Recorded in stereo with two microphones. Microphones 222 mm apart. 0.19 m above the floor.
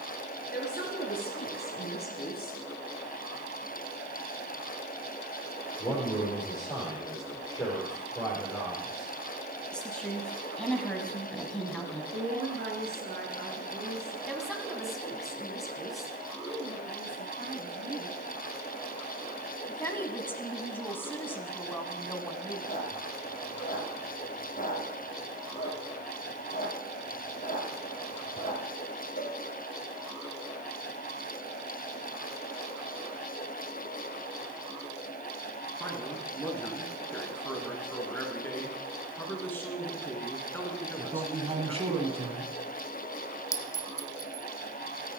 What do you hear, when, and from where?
0.5 s a woman speaking: 50° left (ahead or behind), 3.5 m; by 2.6 s 45° left (ahead or behind), 2.5 m
5.8 s a man speaking: 20° left (ahead or behind), 5 m
9.7 s a woman speaking: 5° left (ahead or behind), 1.3 m
12.1 s a woman speaking: 50° right (ahead or behind), 2.5 m
14.3 s a woman speaking: centre (ahead or behind), 1.7 m
16.4 s a woman speaking: 55° right (ahead or behind), 6.5 m
19.7 s a woman speaking: 10° left (ahead or behind), 1.3 m
22.6 s a squeak: 40° left (ahead or behind), 2.5 m
29.2 s a cowbell: 65° left (ahead or behind), 3.5 m
35.8 s a man speaking: 10° left (ahead or behind), 2.5 m
41.0 s a man speaking: 25° right (ahead or behind), 1.5 m
43.5 s a clink: 15° left (ahead or behind), 0.6 m